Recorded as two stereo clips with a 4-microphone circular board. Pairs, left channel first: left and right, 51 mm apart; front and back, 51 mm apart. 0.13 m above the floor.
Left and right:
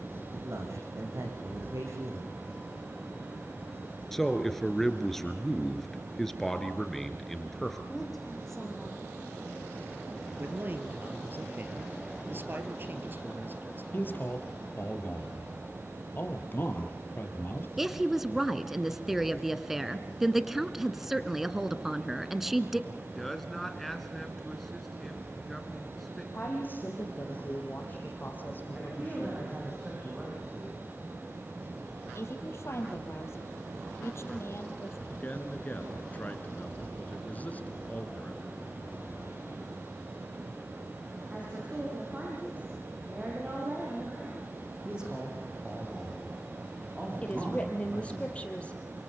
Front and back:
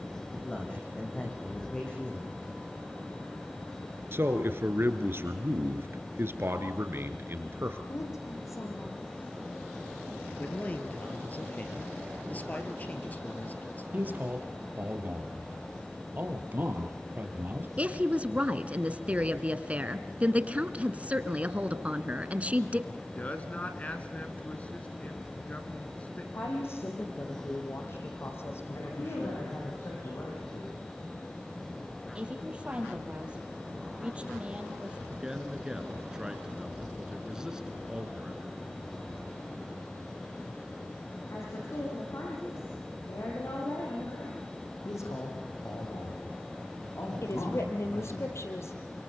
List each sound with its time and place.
0.3 s a man speaking: 70° right, 7.5 m
4.1 s a man speaking: 170° left, 1.8 m
7.9 s a woman speaking: 5° left, 7 m
10.4 s a man speaking: 50° right, 2.5 m
13.9 s a man speaking: 135° left, 3.5 m
17.8 s a woman speaking: 170° right, 1.1 m
22.9 s a man speaking: 5° left, 1.9 m
26.3 s a woman speaking: 35° left, 4.5 m
28.8 s a man speaking: 15° right, 8.5 m
32.1 s a woman speaking: 115° left, 4.5 m
35.1 s a man speaking: 115° left, 2 m
41.3 s a woman speaking: 30° right, 7.5 m
44.9 s a man speaking: 15° right, 8 m
47.2 s a woman speaking: 25° left, 3.5 m